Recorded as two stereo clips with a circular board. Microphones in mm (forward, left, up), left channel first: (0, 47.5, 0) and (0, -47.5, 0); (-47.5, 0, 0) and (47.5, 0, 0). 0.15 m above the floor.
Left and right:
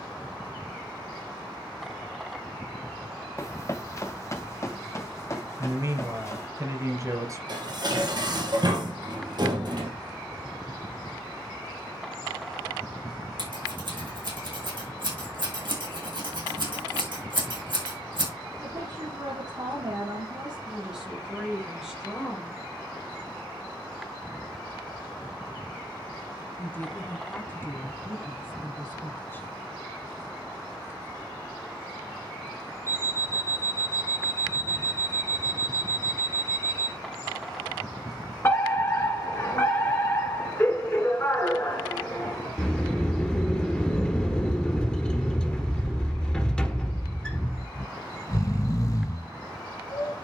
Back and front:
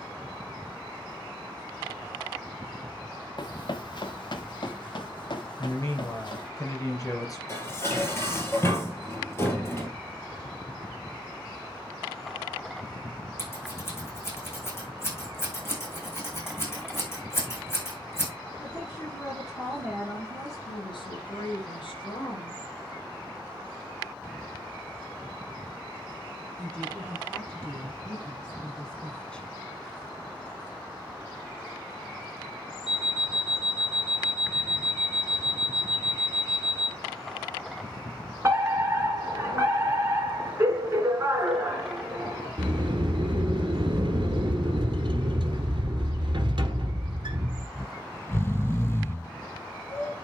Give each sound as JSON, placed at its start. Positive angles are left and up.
{"t": 3.4, "sound": "running footsteps", "azimuth_deg": 145, "distance_m": 0.7}
{"t": 5.6, "sound": "a man speaking", "azimuth_deg": -135, "distance_m": 3.0}
{"t": 7.5, "sound": "dishes clattering", "azimuth_deg": -120, "distance_m": 2.5}
{"t": 13.4, "sound": "scissors", "azimuth_deg": -115, "distance_m": 6.5}
{"t": 18.6, "sound": "a woman speaking", "azimuth_deg": -125, "distance_m": 6.0}
{"t": 20.7, "sound": "a woman speaking", "azimuth_deg": -170, "distance_m": 2.0}
{"t": 26.6, "sound": "a woman speaking", "azimuth_deg": 115, "distance_m": 1.1}
{"t": 32.9, "sound": "an alarm clock", "azimuth_deg": -150, "distance_m": 1.6}
{"t": 38.4, "sound": "a fire alarm", "azimuth_deg": 45, "distance_m": 2.5}
{"t": 42.6, "sound": "a sliding door", "azimuth_deg": 10, "distance_m": 1.4}
{"t": 47.8, "sound": "snoring", "azimuth_deg": 125, "distance_m": 0.5}